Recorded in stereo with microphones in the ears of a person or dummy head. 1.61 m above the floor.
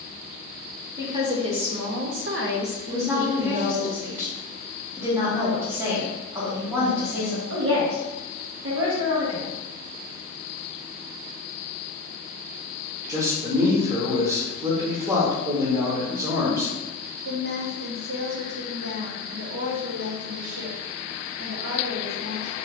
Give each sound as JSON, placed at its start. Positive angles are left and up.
{"t": 1.0, "sound": "a woman speaking", "side_deg": -20, "distance_m": 0.8}
{"t": 2.9, "sound": "a woman speaking", "side_deg": -15, "distance_m": 1.2}
{"t": 7.5, "sound": "a woman speaking", "side_deg": -80, "distance_m": 0.9}
{"t": 13.1, "sound": "a man speaking", "side_deg": -25, "distance_m": 0.8}
{"t": 17.2, "sound": "a woman speaking", "side_deg": -65, "distance_m": 0.9}